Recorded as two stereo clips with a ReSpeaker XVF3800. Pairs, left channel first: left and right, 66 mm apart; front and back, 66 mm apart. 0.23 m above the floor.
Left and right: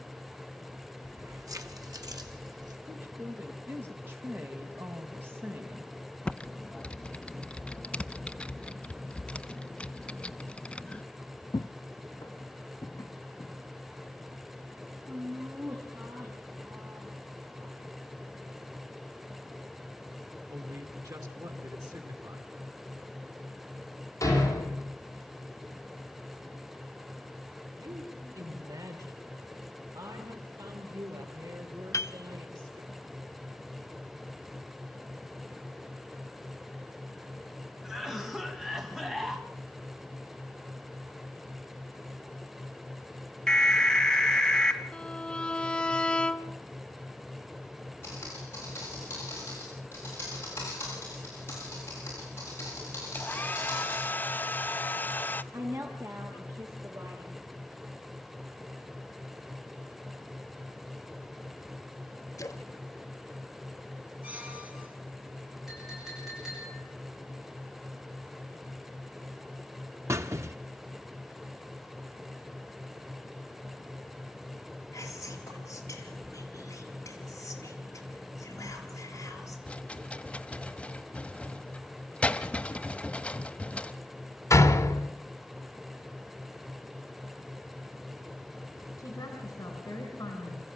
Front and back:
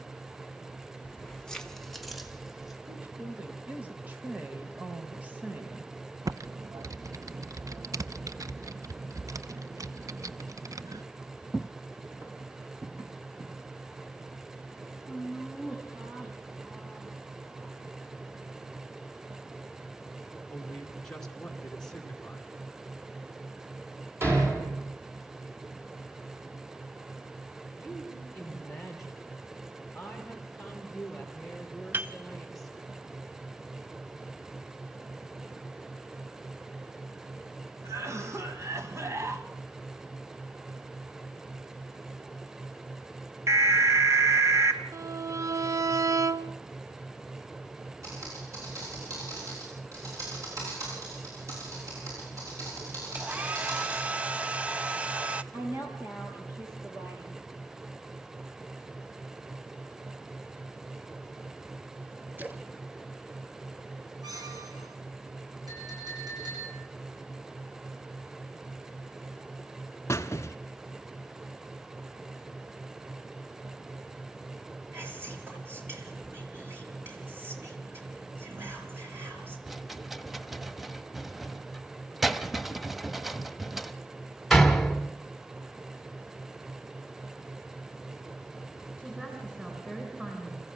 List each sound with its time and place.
1.0 s keys jangling: 65° right, 1.1 m; by 2.8 s 100° right, 2 m
2.9 s a woman speaking: 130° right, 1.3 m
6.2 s typing on a keyboard: 160° left, 0.5 m
11.5 s footsteps: 85° left, 0.6 m; by 14.9 s 140° left, 4 m
15.1 s laughter: 110° right, 2 m
20.5 s a man speaking: 80° right, 2 m
24.2 s a door slam: 130° left, 5.5 m
27.8 s a woman speaking: 85° right, 4.5 m
31.9 s a piano: 125° left, 0.5 m
37.8 s a cough: 175° right, 1.6 m
43.5 s an alarm: 170° left, 1.8 m
44.9 s a violin: 165° left, 0.6 m
48.0 s typing on a keyboard: 145° left, 10 m
53.1 s a hair dryer: 130° left, 0.6 m
55.5 s a woman speaking: 130° right, 5.5 m
62.4 s a splash: 120° left, 1.0 m
64.2 s a squeak: 160° right, 2.5 m
65.7 s a clink: 175° right, 9.5 m
70.1 s a squeak: 45° right, 0.8 m
74.9 s whispering: 130° left, 5 m
79.7 s a rattle: 100° left, 0.7 m
84.5 s a door slam: 85° left, 1.2 m
89.0 s a woman speaking: 110° left, 3.5 m